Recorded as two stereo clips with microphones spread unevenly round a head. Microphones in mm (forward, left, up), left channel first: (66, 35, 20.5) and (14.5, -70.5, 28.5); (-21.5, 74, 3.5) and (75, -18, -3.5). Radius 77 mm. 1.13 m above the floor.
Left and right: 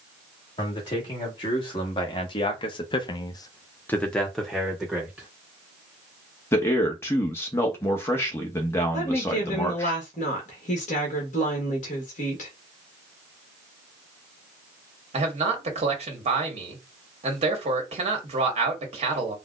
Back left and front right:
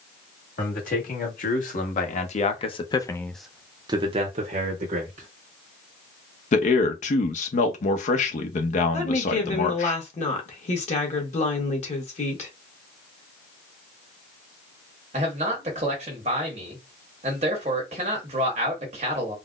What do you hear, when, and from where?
0.6 s a man speaking: 120° left, 1.8 m; by 5.3 s 35° right, 1.2 m
6.5 s a man speaking: 125° left, 0.7 m
8.9 s a woman speaking: 100° left, 1.4 m
15.1 s a man speaking: 90° right, 1.4 m